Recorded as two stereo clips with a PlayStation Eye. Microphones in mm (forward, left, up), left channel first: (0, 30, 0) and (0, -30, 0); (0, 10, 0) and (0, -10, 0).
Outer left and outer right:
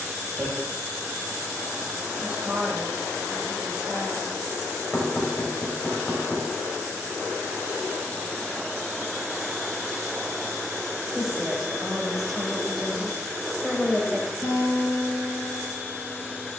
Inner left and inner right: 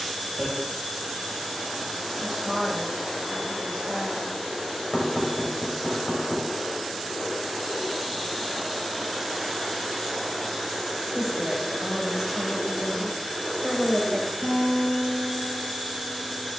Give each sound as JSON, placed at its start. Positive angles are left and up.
{"t": 0.4, "sound": "hammering", "side_deg": -25, "distance_m": 7.0}
{"t": 2.2, "sound": "a woman speaking", "side_deg": -25, "distance_m": 5.5}
{"t": 4.9, "sound": "knocking", "side_deg": 20, "distance_m": 4.0}
{"t": 11.1, "sound": "a woman speaking", "side_deg": 0, "distance_m": 5.5}
{"t": 14.4, "sound": "a guitar", "side_deg": 45, "distance_m": 6.5}